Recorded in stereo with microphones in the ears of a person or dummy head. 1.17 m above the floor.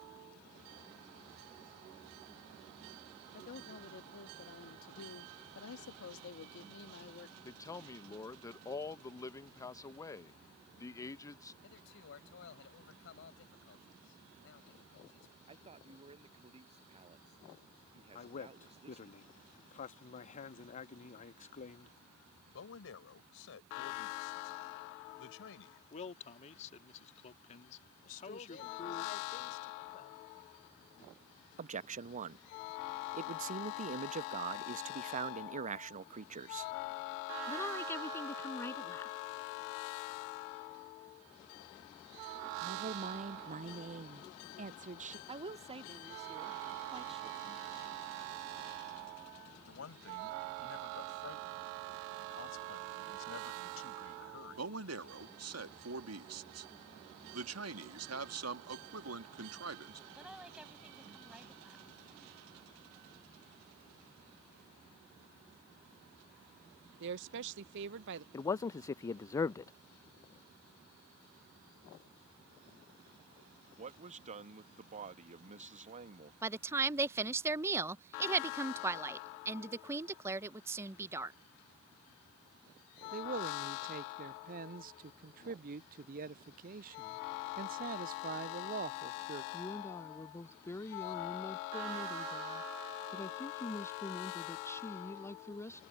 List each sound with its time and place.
3.3 s a woman speaking: 50° left (ahead or behind); by 7.3 s 55° left (ahead or behind)
7.5 s a man speaking: 20° left (ahead or behind)
11.6 s a man speaking: 70° left (ahead or behind)
15.5 s a man speaking: 25° right (ahead or behind)
18.1 s a man speaking: 45° left (ahead or behind)
22.5 s a man speaking: 75° left (ahead or behind)
25.9 s a man speaking: 35° left (ahead or behind)
28.1 s a woman speaking: 45° left (ahead or behind)
31.6 s a man speaking: 35° right (ahead or behind)
37.5 s a woman speaking: 20° left (ahead or behind)
42.6 s a woman speaking: 30° right (ahead or behind)
45.3 s a woman speaking: 25° right (ahead or behind)
49.7 s a man speaking: 80° left
54.5 s a man speaking: 80° right
60.1 s a woman speaking: centre (ahead or behind)
67.0 s a woman speaking: 65° right (ahead or behind)
68.3 s a man speaking: 25° left (ahead or behind)
73.8 s a man speaking: 35° right (ahead or behind)
76.4 s a woman speaking: 20° right (ahead or behind)
83.1 s a man speaking: 45° right (ahead or behind)
89.5 s a woman speaking: 20° left (ahead or behind)